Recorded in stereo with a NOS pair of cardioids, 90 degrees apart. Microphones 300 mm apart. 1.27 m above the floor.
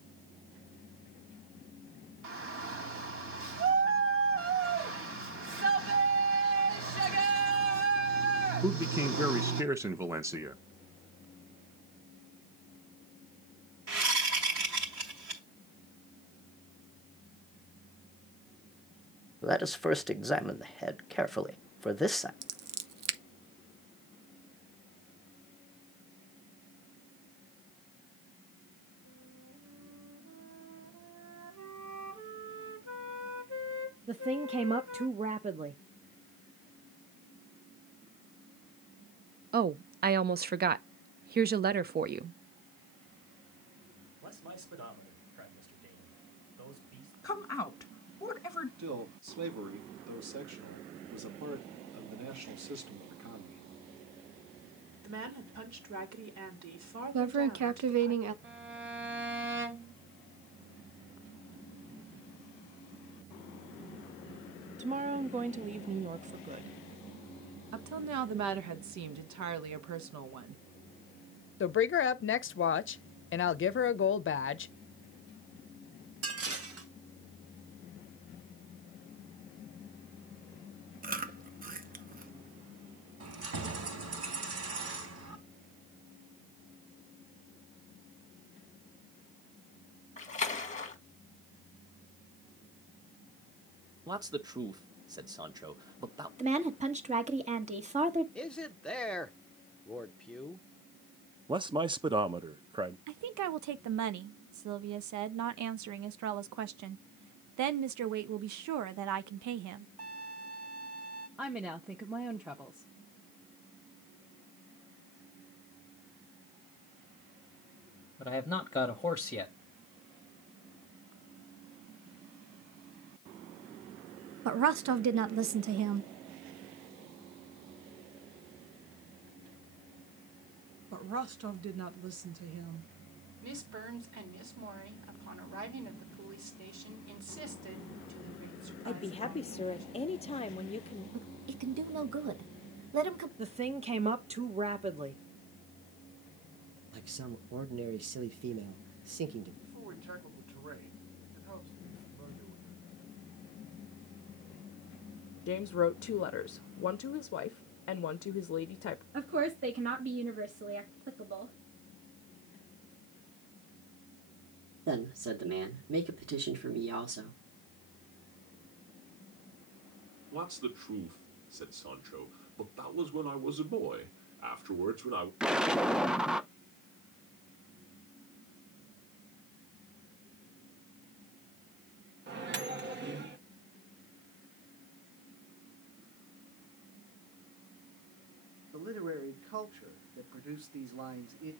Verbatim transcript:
Food became very scarce in Valencia. Let us first examine the head carefully for this sign. The thing came up too rapidly. Oh, I almost forgot. Here's a letter for you. Bless my speedometer, cried Mister Dane. Those beasts... Come out! Whatever... Still, slavery, though sexual, was a part of the national system of economy. The man had punched Raggedy Andy farther down... Clever and captivating... At Tomorrow I'm going to leave New York for good. Up till now, the matter had seemed entirely a personal one. So bring her up next watch, and I'll give her a gold badge. What's the truth? Said Sancho. Look out. The man had punched Raggedy Andy farther... Is it there, Lord Pugh? Bless my speedometer, cried... I think I will take the money, Sylvia said, not answering Estrella's question. Then Mister Waite will be sure that I can pay him. I may now think of my own troubles. But I have not got a horse yet. But Rostov did not listen to him. But Rostov did not listen to him. Miss Burns and Miss Morey, upon arriving at the police station, insisted, to the great surprise... I'd be happy, sir, at any time when you can... It can do no good. Let him come... The thing came up too rapidly. Like some ordinary silly female, sinking to... Before we tackle the terrain, it helps to be familiar with it. James wrote two letters, one to his wife and one to his lady type. Of course, they cannot be universally applicable. Then, said the man, make a petition for me also. What's the truth? Said Sancho, but that was when I was a boy. Afterwards, when I... The literary culture that produced these lines, it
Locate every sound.
2.2 s a shout: 45° right, 2.5 m
8.6 s a man speaking: 10° right, 1.1 m
13.9 s a whoosh: 65° right, 2.5 m
19.4 s a man speaking: straight ahead, 1.1 m
22.4 s scissors: 55° right, 0.7 m
29.1 s a flute: 70° right, 3 m
34.1 s a woman speaking: 25° right, 0.6 m
39.5 s a woman speaking: 30° right, 0.6 m
44.2 s a man speaking: 65° right, 3.5 m
47.2 s a woman speaking: 15° left, 1.8 m
48.8 s a man speaking: 60° right, 2 m
55.0 s a woman speaking: 60° right, 3 m
57.1 s a woman speaking: 65° right, 1.0 m
58.4 s a violin: 40° right, 1.1 m
64.8 s a woman speaking: 25° right, 0.7 m
67.7 s a woman speaking: 65° right, 1.1 m
71.6 s a woman speaking: 40° left, 0.7 m
76.2 s dishes clattering: 50° right, 1.6 m
81.0 s chewing: 30° right, 0.9 m
83.2 s keys jangling: 55° right, 3 m
90.2 s a splash: 25° left, 1.4 m
94.1 s a man speaking: 15° right, 1.2 m
96.4 s a woman speaking: 25° right, 1.5 m
98.3 s a man speaking: 5° left, 1.0 m
101.5 s a man speaking: 15° right, 0.8 m
103.1 s a woman speaking: 70° right, 0.6 m
110.0 s a violin: 50° right, 2.5 m
111.4 s a woman speaking: 5° right, 1.0 m
118.2 s a man speaking: 10° left, 1.4 m
124.5 s a woman speaking: 60° right, 0.8 m
130.9 s a woman speaking: 55° right, 1.4 m
133.4 s a woman speaking: 65° right, 3.5 m
138.8 s a woman speaking: 20° left, 0.8 m
141.1 s a woman speaking: 65° right, 1.2 m
143.4 s a woman speaking: 20° right, 1.2 m
146.9 s a man speaking: 55° right, 1.4 m
149.6 s a man speaking: 65° right, 3.5 m
155.5 s a woman speaking: 45° left, 0.7 m
159.1 s a woman speaking: 40° right, 1.8 m
164.9 s a man speaking: 60° right, 2.5 m
170.3 s a man speaking: 70° right, 3 m
175.4 s an explosion: 5° right, 0.6 m
182.3 s a microwave: 35° right, 1.2 m
188.7 s a man speaking: 65° right, 2.5 m